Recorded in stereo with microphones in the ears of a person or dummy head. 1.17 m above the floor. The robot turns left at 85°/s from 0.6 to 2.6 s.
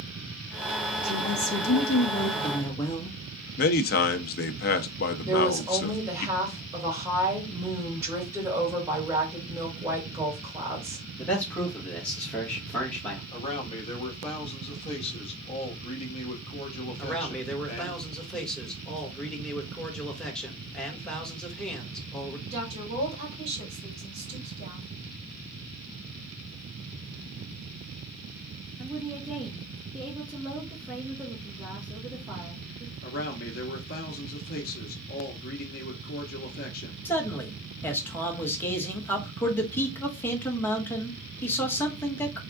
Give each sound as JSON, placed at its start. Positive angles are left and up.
{"t": 1.0, "sound": "a woman speaking", "azimuth_deg": 155, "distance_m": 1.2}
{"t": 3.6, "sound": "a man speaking", "side_deg": 55, "distance_m": 0.6}
{"t": 5.3, "sound": "a woman speaking", "side_deg": -10, "distance_m": 2.5}
{"t": 11.2, "sound": "a man speaking", "side_deg": 10, "distance_m": 1.3}
{"t": 13.3, "sound": "a man speaking", "side_deg": 40, "distance_m": 1.2}
{"t": 17.0, "sound": "a man speaking", "side_deg": 10, "distance_m": 1.4}
{"t": 22.5, "sound": "a woman speaking", "side_deg": -40, "distance_m": 3.0}
{"t": 28.8, "sound": "a woman speaking", "side_deg": -10, "distance_m": 1.3}
{"t": 33.0, "sound": "a man speaking", "side_deg": 60, "distance_m": 0.9}
{"t": 37.0, "sound": "a man speaking", "side_deg": 15, "distance_m": 1.3}